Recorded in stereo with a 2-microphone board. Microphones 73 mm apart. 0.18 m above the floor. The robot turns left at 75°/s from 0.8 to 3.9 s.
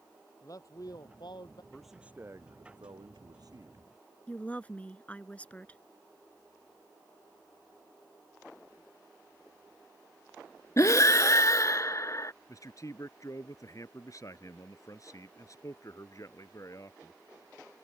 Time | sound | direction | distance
0.4 | a man speaking | 130° left | ?
1.7 | a man speaking | 10° left | ?
4.3 | a woman speaking | 20° left (ahead or behind) | ?
10.8 | breathing | 45° left (ahead or behind) | ?
12.5 | a man speaking | 45° left (ahead or behind) | ?